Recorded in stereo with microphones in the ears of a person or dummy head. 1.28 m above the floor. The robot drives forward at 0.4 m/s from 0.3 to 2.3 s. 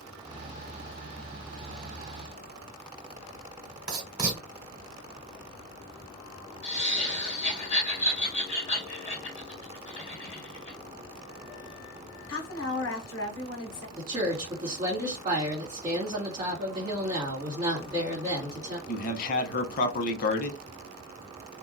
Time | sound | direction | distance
3.9 | writing | 35° right (ahead or behind) | 1.2 m
6.6 | laughter | 30° left (ahead or behind) | 1.8 m
12.3 | a woman speaking | 60° left (ahead or behind) | 1.2 m
14.0 | a woman speaking | 25° right (ahead or behind) | 1.5 m
18.9 | a man speaking | 50° left (ahead or behind) | 0.7 m